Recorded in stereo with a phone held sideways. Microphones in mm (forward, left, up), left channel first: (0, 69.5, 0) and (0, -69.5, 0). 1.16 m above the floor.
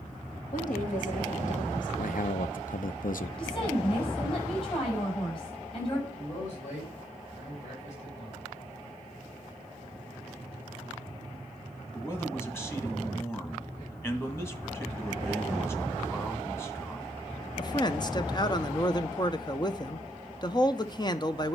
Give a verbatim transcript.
When do you visit with the dogs? I have a couple of blizzards. Descend, miss, and let me try your horse. And your... Rose late. No breakfast at dawn. The weather was exceedingly warm, and on this particular day there was a cloudless sky. A friend stepped out on the northern portico with him to hold the candle by which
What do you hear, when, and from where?
0.5 s a woman speaking: 70° left (ahead or behind), 1.9 m
2.0 s a man speaking: 80° left, 0.6 m
3.4 s a woman speaking: 40° left (ahead or behind), 6.5 m
6.2 s a man speaking: 55° left (ahead or behind), 7 m
11.9 s a man speaking: 20° left (ahead or behind), 1.7 m
17.6 s a man speaking: 30° left (ahead or behind), 0.6 m